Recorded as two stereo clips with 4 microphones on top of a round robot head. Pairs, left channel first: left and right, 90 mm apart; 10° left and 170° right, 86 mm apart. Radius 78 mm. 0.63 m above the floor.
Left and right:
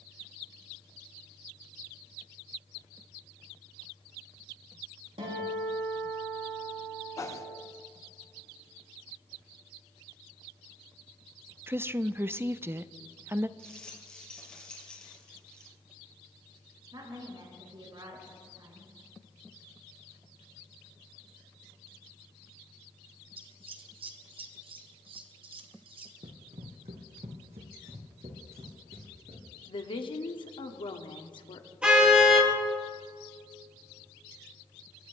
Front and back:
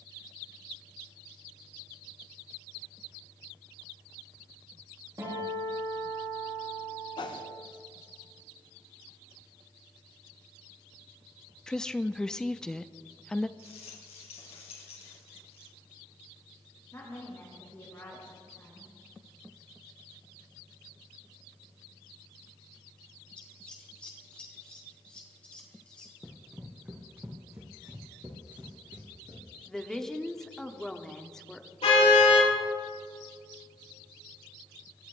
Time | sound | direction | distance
5.2 | a guitar | 115° right | 7 m
7.2 | a whoosh | 35° left | 1.0 m
11.7 | a woman speaking | 65° right | 0.5 m
13.6 | a rattle | 10° left | 4 m
16.9 | a woman speaking | 55° right | 3.5 m
23.4 | scissors | 70° right | 1.4 m
26.2 | running footsteps | 75° right | 1.7 m
29.7 | a woman speaking | 95° left | 1.5 m
31.8 | a car horn | 10° right | 7.5 m